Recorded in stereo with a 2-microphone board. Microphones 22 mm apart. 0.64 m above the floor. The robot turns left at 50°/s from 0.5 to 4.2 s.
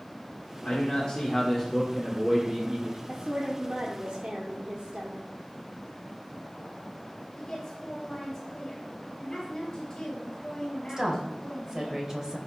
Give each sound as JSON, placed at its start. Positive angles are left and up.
{"t": 0.7, "sound": "a man speaking", "azimuth_deg": 60, "distance_m": 2.0}
{"t": 3.1, "sound": "a woman speaking", "azimuth_deg": -20, "distance_m": 1.3}
{"t": 7.3, "sound": "a woman speaking", "side_deg": 30, "distance_m": 4.5}
{"t": 10.9, "sound": "a woman speaking", "side_deg": -25, "distance_m": 2.5}